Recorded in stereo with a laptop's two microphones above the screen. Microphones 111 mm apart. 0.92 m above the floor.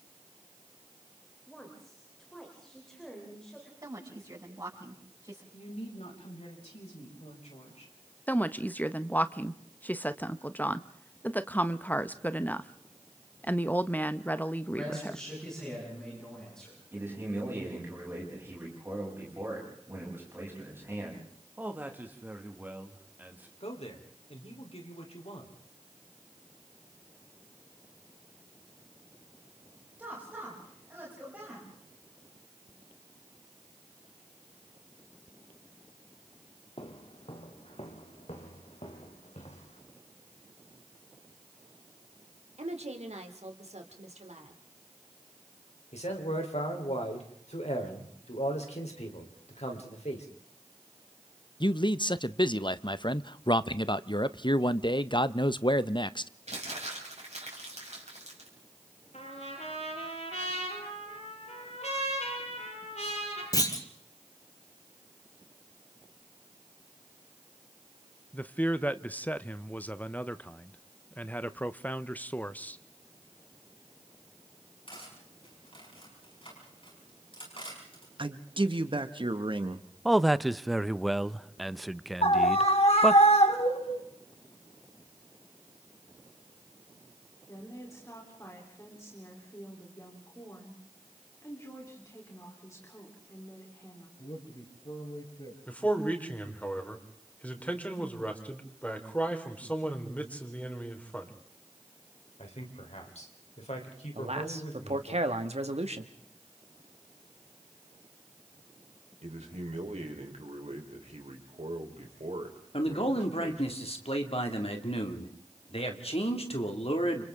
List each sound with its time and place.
1.5 s a woman speaking: 5° left (ahead or behind), 3.5 m
3.8 s a woman speaking: 35° right (ahead or behind), 6 m
5.5 s a woman speaking: 75° left (ahead or behind), 5.5 m
8.3 s a woman speaking: 15° left (ahead or behind), 0.6 m
14.8 s a man speaking: 5° left (ahead or behind), 7 m
16.9 s a man speaking: 20° right (ahead or behind), 7 m
21.6 s a man speaking: 15° right (ahead or behind), 1.7 m
23.6 s a man speaking: 65° left (ahead or behind), 3 m
30.0 s a woman speaking: 15° right (ahead or behind), 6 m
36.8 s footsteps: 55° left (ahead or behind), 1.5 m; by 39.8 s 75° left (ahead or behind), 3 m
42.6 s a woman speaking: 75° right (ahead or behind), 2.5 m
45.9 s a man speaking: 75° left (ahead or behind), 3.5 m
51.6 s a man speaking: 45° left (ahead or behind), 0.5 m
56.5 s crumpling: 80° right, 5 m
59.1 s a trumpet: 80° left, 9.5 m
63.5 s a clunk: 30° left (ahead or behind), 1.4 m
68.3 s a man speaking: 15° left (ahead or behind), 0.6 m
74.9 s cutlery clinking: 50° left (ahead or behind), 5.5 m
78.2 s a man speaking: 50° right (ahead or behind), 1.4 m
80.0 s a man speaking: centre (ahead or behind), 0.7 m
82.2 s a scream: 65° left (ahead or behind), 2.5 m
87.5 s a woman speaking: 25° left (ahead or behind), 3 m
94.2 s a man speaking: 50° left (ahead or behind), 4.5 m
95.7 s a man speaking: 15° left (ahead or behind), 3.5 m
102.4 s a man speaking: 75° left (ahead or behind), 3.5 m
104.2 s a man speaking: 70° right (ahead or behind), 1.7 m
109.2 s a man speaking: 80° right, 3.5 m
112.7 s a man speaking: 60° left (ahead or behind), 2 m